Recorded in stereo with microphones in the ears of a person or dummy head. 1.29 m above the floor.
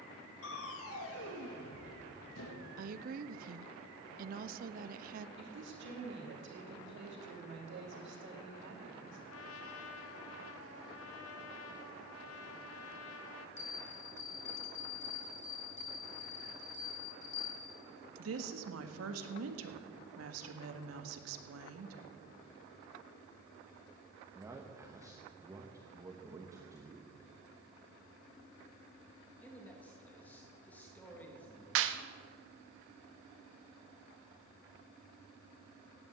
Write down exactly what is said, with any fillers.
I agree with you. And also that it had, If this journey had taken place during my days of studying documents, this is my first winter, Master Meadow Mouse explained. May I ask what was waiting for you? In the next uh, s- stories,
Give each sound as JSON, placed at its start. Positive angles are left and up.
{"t": 0.4, "sound": "crushing", "side_deg": 85, "distance_m": 2.0}
{"t": 2.8, "sound": "a woman speaking", "side_deg": -45, "distance_m": 0.6}
{"t": 5.4, "sound": "a woman speaking", "side_deg": -60, "distance_m": 2.5}
{"t": 9.3, "sound": "a trumpet", "side_deg": 75, "distance_m": 1.0}
{"t": 13.6, "sound": "a bell", "side_deg": 55, "distance_m": 3.0}
{"t": 18.2, "sound": "a woman speaking", "side_deg": -80, "distance_m": 1.6}
{"t": 24.4, "sound": "a man speaking", "side_deg": -15, "distance_m": 1.2}
{"t": 29.4, "sound": "a man speaking", "side_deg": 10, "distance_m": 2.0}
{"t": 31.8, "sound": "a clap", "side_deg": -70, "distance_m": 1.1}